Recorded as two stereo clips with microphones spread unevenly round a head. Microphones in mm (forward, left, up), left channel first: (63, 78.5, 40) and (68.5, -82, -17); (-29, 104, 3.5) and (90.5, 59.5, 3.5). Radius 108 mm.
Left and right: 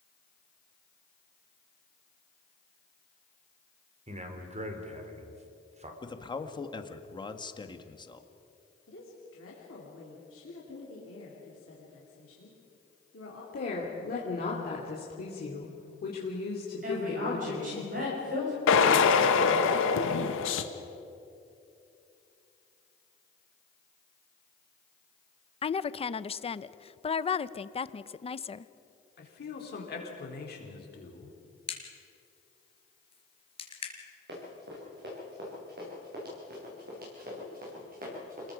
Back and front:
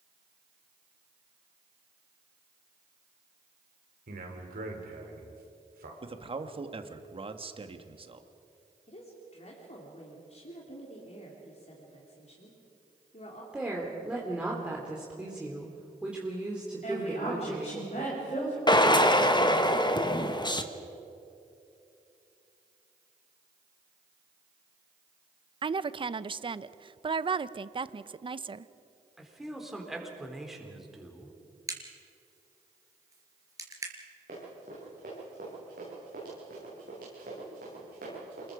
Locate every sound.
4.1 s a man speaking: 40° right, 3.5 m
6.0 s a man speaking: 25° left, 1.7 m
8.9 s a woman speaking: 125° left, 3 m
13.5 s a woman speaking: 60° left, 3 m
16.8 s a woman speaking: 140° right, 5.5 m
18.7 s a drill: 105° left, 1.3 m
25.6 s a woman speaking: 30° left, 0.7 m
29.2 s a man speaking: 65° left, 4 m
31.7 s a crack: 45° left, 4 m
34.3 s running footsteps: 75° right, 9.5 m; by 38.5 s 50° right, 10.5 m